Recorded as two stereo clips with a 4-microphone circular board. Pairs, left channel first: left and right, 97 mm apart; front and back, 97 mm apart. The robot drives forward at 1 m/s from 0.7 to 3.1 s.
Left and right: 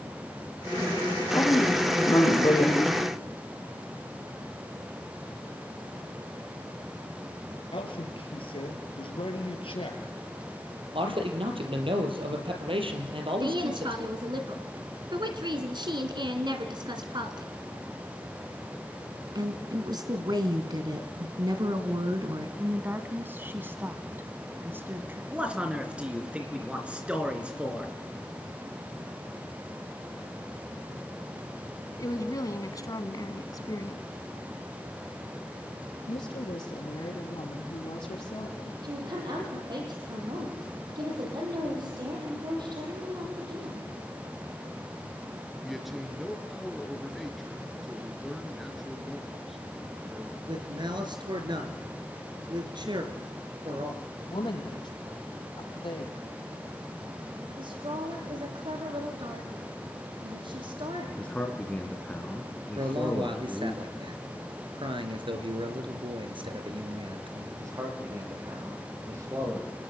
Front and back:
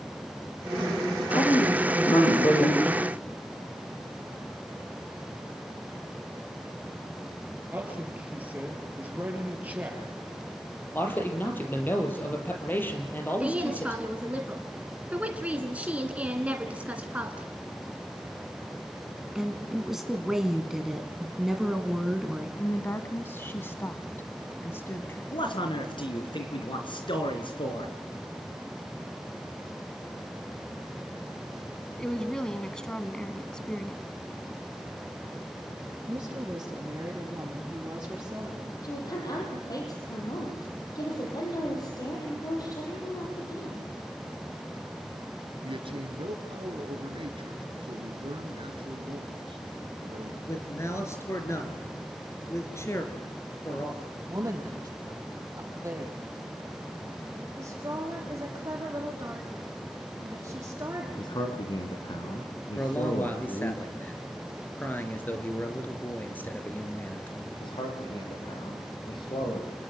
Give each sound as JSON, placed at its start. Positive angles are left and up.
{"t": 1.3, "sound": "a woman speaking", "azimuth_deg": 35, "distance_m": 7.5}
{"t": 7.7, "sound": "a man speaking", "azimuth_deg": 105, "distance_m": 5.0}
{"t": 10.9, "sound": "a man speaking", "azimuth_deg": -70, "distance_m": 4.0}
{"t": 13.4, "sound": "a woman speaking", "azimuth_deg": -105, "distance_m": 2.5}
{"t": 19.4, "sound": "a woman speaking", "azimuth_deg": -95, "distance_m": 1.8}
{"t": 22.6, "sound": "a woman speaking", "azimuth_deg": -45, "distance_m": 1.1}
{"t": 25.3, "sound": "a man speaking", "azimuth_deg": -15, "distance_m": 3.0}
{"t": 32.0, "sound": "a woman speaking", "azimuth_deg": 80, "distance_m": 1.3}
{"t": 36.1, "sound": "a woman speaking", "azimuth_deg": 105, "distance_m": 6.0}
{"t": 38.8, "sound": "a woman speaking", "azimuth_deg": -50, "distance_m": 7.0}
{"t": 45.6, "sound": "a man speaking", "azimuth_deg": 180, "distance_m": 2.5}
{"t": 50.5, "sound": "a man speaking", "azimuth_deg": -60, "distance_m": 3.5}
{"t": 54.3, "sound": "a woman speaking", "azimuth_deg": 125, "distance_m": 5.5}
{"t": 57.5, "sound": "a woman speaking", "azimuth_deg": -120, "distance_m": 9.0}
{"t": 61.2, "sound": "a man speaking", "azimuth_deg": 20, "distance_m": 2.0}
{"t": 62.8, "sound": "a man speaking", "azimuth_deg": -70, "distance_m": 2.5}
{"t": 67.6, "sound": "a man speaking", "azimuth_deg": -35, "distance_m": 7.0}